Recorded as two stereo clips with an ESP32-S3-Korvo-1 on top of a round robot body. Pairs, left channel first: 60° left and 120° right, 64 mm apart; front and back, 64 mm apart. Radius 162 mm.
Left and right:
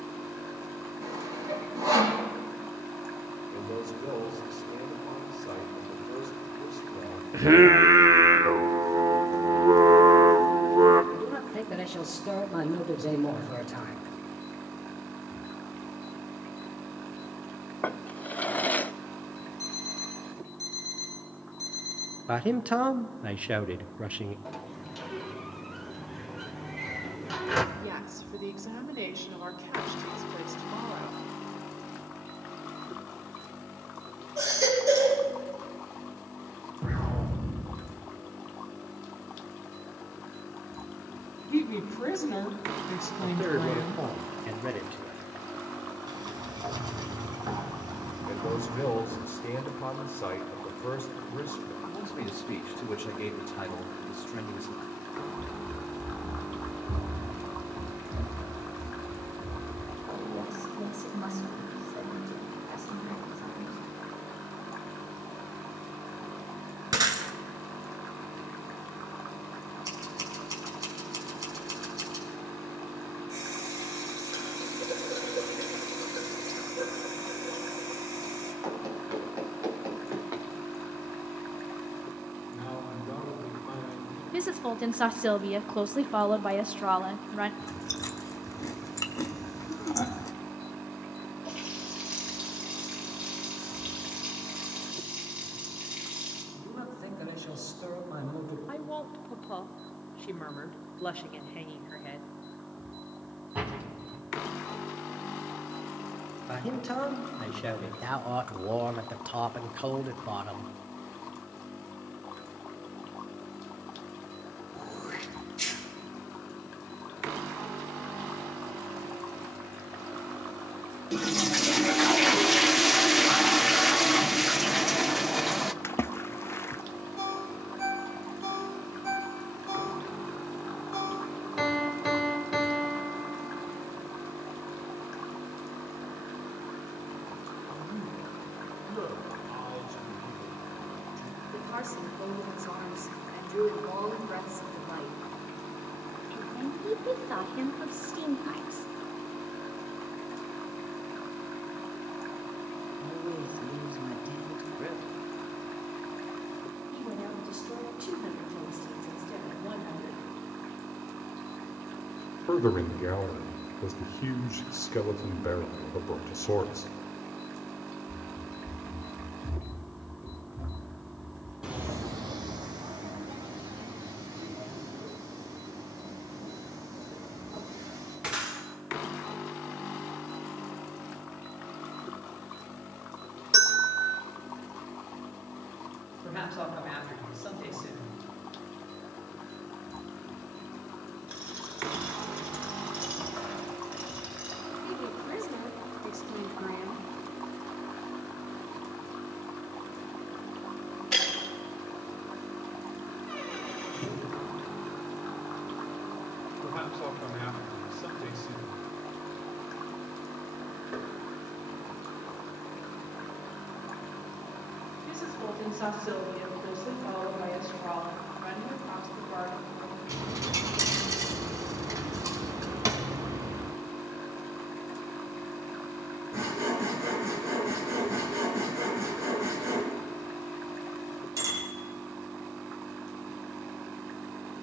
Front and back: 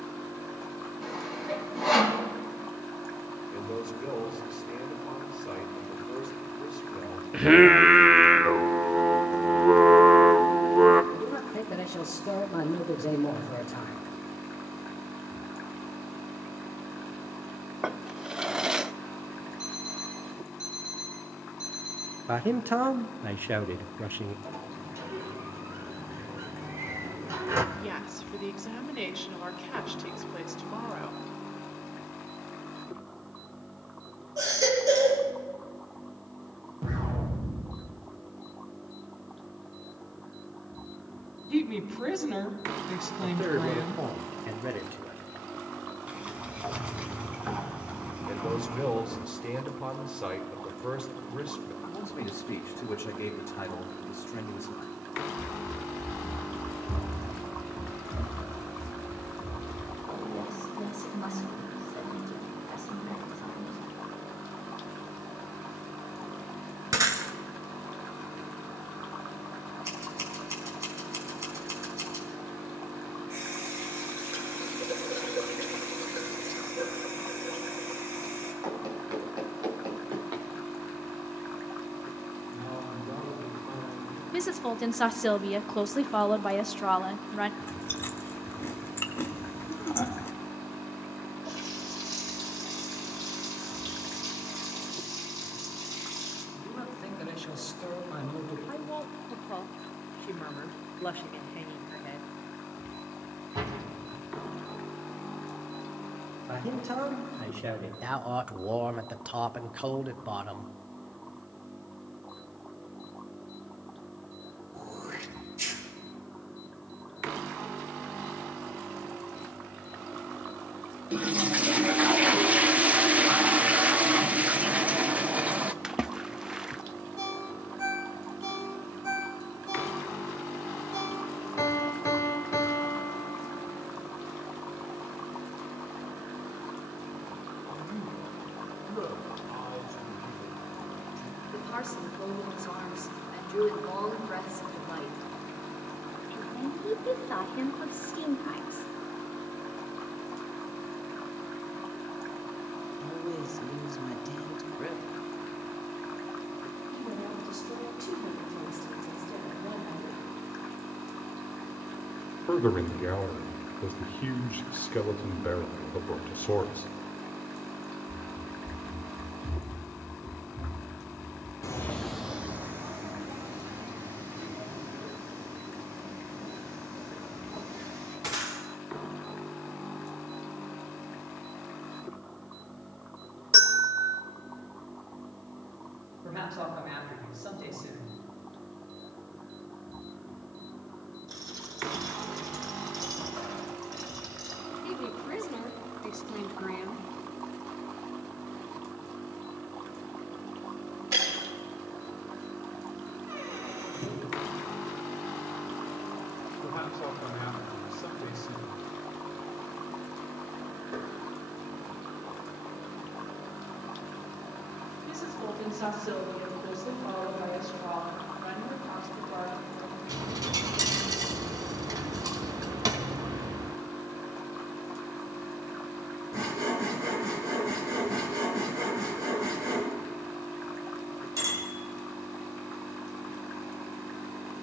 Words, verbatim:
I shall stir my nobles anymore for a time. Got him, Tom? I shouted, rushing. Yes, for the examination of our catch takes place tomorrow. Keep me prisoner, exclaimed the third wrote a poem and read it to us. And those mills stand upon the site of the first grist mill. I once made a speech to which I gave the title The Strenuous Life. Oh yes, yes, it must be, said Anthony, pressing back his arms. Missus Fulton saw Sylvia, closely followed by Estralla, run. Do not think that I shall stir up my noble. I won't, Papa, she murmured, blushing and hanging her head. Got him, Tom? I shouted. Thou art warm at the top and cold at bottom. Carson folded his arms and drew in long breaths of delight. And then he bethought him of steam pipes. Always lose my damned grip. He went out to stroke two hundred toastings instead of one hundred. Further in the gallery was the huge skeleton barrel of a Brontosaurus. Perhaps I'll come after you someday soon. Keep me prisoner, exclaimed Graham. Perhaps I'll come after you someday soon. Missus Fulton saw Sylvia, closely followed by Estralla, running across the garden toward the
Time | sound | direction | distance
1.0 | sawing | 100° right | 6.5 m
3.5 | a man speaking | 110° right | 8.5 m
7.3 | singing | 105° right | 1.1 m
11.1 | a man speaking | 30° right | 2 m
17.8 | a drawer | 110° left | 0.6 m
19.6 | an alarm clock | 150° left | 7 m
22.3 | a man speaking | 170° right | 0.9 m
24.4 | a sliding door | 150° left | 1.8 m
27.8 | a woman speaking | 100° right | 2 m
34.4 | a baby crying | 160° right | 7.5 m
36.8 | an explosion | 175° left | 6.5 m
41.5 | a woman speaking | 100° left | 2.5 m
43.2 | a man speaking | 170° right | 1.6 m
46.1 | a sliding door | 110° right | 1.5 m
48.3 | a man speaking | 110° left | 2.5 m
51.8 | a man speaking | 20° left | 1.7 m
55.4 | running footsteps | 85° right | 2 m
60.1 | a woman speaking | 155° right | 6.5 m
66.9 | breaking glass | 145° right | 1.6 m
69.8 | scissors | 140° right | 4.5 m
73.3 | a running tap | 130° right | 6 m
78.6 | running footsteps | 155° right | 4 m
82.5 | a man speaking | 140° left | 5 m
84.3 | a woman speaking | 80° right | 0.9 m
87.6 | chewing | 45° left | 1.6 m
91.5 | a running tap | 170° left | 6.5 m
96.5 | a man speaking | 90° right | 6 m
98.7 | a woman speaking | 15° left | 1.4 m
103.5 | a door slam | 175° left | 3 m
106.5 | a man speaking | 145° left | 2.5 m
108.0 | a man speaking | 140° right | 0.9 m
114.7 | throat clearing | 140° left | 3 m
121.1 | a toilet flushing | 160° left | 0.9 m
125.8 | a splash | 105° left | 0.5 m
127.2 | a ringtone | 155° right | 6.5 m
131.6 | a piano | 30° right | 1.8 m
137.7 | a man speaking | 145° right | 3.5 m
141.5 | a woman speaking | 75° right | 5 m
146.3 | a woman speaking | 60° right | 2 m
153.0 | a woman speaking | 80° right | 1.4 m
156.9 | a woman speaking | 170° left | 6.5 m
162.5 | a man speaking | 55° left | 1.7 m
168.1 | running footsteps | 155° left | 5.5 m
171.6 | footsteps | 40° right | 0.9 m
178.2 | breaking glass | 165° left | 6 m
183.5 | a bell | 145° right | 2.5 m
186.2 | a man speaking | 165° left | 8 m
191.3 | a dropped coin | 170° left | 7.5 m
194.8 | a woman speaking | 85° right | 4.5 m
201.1 | breaking glass | 145° left | 9.5 m
203.3 | a squeak | 135° left | 8 m
206.6 | a man speaking | 35° right | 3.5 m
210.9 | knocking | straight behind | 6.5 m
215.1 | a woman speaking | 175° left | 8 m
220.1 | a dropped coin | 155° right | 1.3 m
226.3 | sawing | 155° right | 7 m
231.4 | a bicycle bell | 150° right | 9 m